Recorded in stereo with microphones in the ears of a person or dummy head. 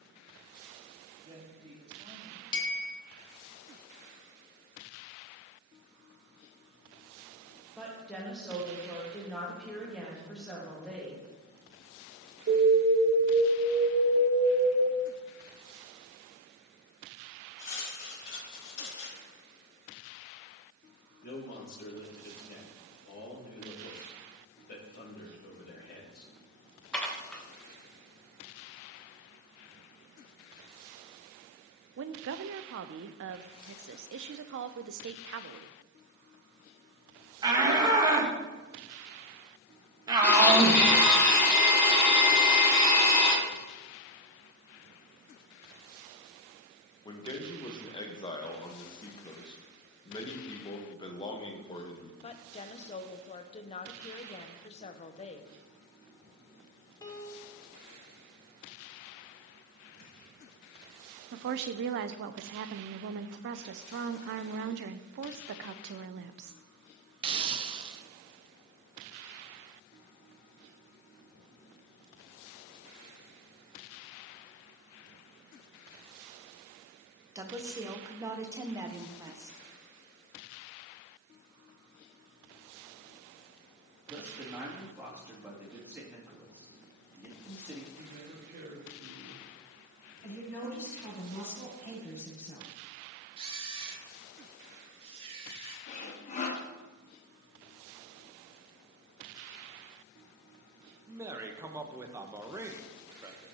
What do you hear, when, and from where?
1.2 s a man speaking: 30° right (ahead or behind), 2.5 m
2.5 s a bell: 25° left (ahead or behind), 1.8 m
7.8 s a woman speaking: 5° right (ahead or behind), 1.7 m
12.5 s an alarm: 70° right (ahead or behind), 3 m
17.6 s cutlery clinking: 65° left (ahead or behind), 4 m
21.2 s a man speaking: 55° left (ahead or behind), 3.5 m
26.9 s dishes clattering: 5° left (ahead or behind), 1.0 m
32.0 s a woman speaking: 65° right (ahead or behind), 0.6 m
37.4 s a shout: 20° right (ahead or behind), 1.4 m
40.2 s a blender: 15° left (ahead or behind), 4 m
47.0 s a man speaking: 20° left (ahead or behind), 1.1 m
52.2 s a woman speaking: 30° left (ahead or behind), 0.7 m
57.0 s a piano: 15° left (ahead or behind), 1.0 m
60.0 s a gunshot: 45° left (ahead or behind), 1.5 m
61.3 s a woman speaking: 60° right (ahead or behind), 0.5 m
67.2 s a hiss: 25° right (ahead or behind), 0.7 m
77.3 s a woman speaking: 20° right (ahead or behind), 0.8 m
84.1 s a man speaking: 10° right (ahead or behind), 2.5 m
88.0 s a woman speaking: 55° right (ahead or behind), 2.5 m
90.2 s a woman speaking: 40° left (ahead or behind), 3.5 m
93.4 s a camera shutter: 30° right (ahead or behind), 1.4 m
95.9 s sawing: 40° left (ahead or behind), 1.3 m
101.1 s a man speaking: 15° right (ahead or behind), 1.0 m